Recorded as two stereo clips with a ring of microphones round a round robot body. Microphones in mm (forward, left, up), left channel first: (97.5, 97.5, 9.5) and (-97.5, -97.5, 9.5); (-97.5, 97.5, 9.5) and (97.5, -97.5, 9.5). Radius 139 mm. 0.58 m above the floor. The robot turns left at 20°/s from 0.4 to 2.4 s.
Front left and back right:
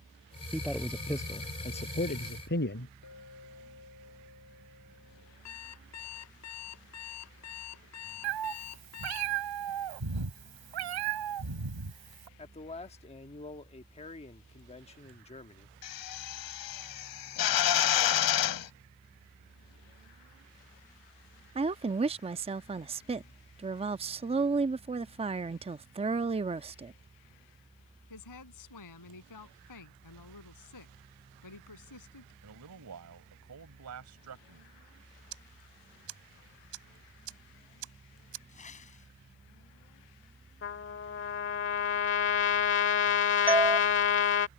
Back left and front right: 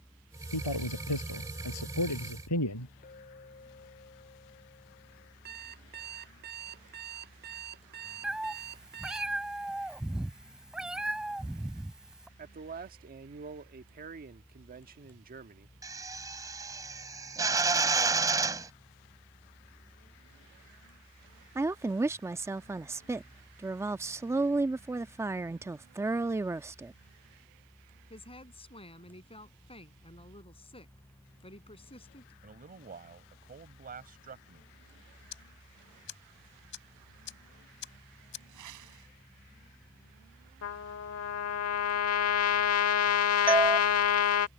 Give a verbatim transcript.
He thought it was a pistol and supported his opinion. At the last annual Aparian convention in Germany, I often wished myself on a spit to revolve slowly before the fire until thoroughly roasted. His head swam and he felt faint and a little sick, but he persisted. In a little while, a cold blast struck me.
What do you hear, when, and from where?
0.5 s a man speaking: 140° left; by 2.9 s 100° left
3.0 s a clink: 75° left
5.5 s an alarm clock: 10° left
8.2 s a cat meowing: 135° right
12.4 s a man speaking: 10° right
15.8 s a drill: 35° left
21.6 s a woman speaking: 110° right
28.1 s a woman speaking: 65° left
32.4 s a man speaking: 105° right
35.3 s ticking: 175° right
38.5 s a whoosh: 20° right
40.6 s a trumpet: 95° left
43.5 s a doorbell: 90° right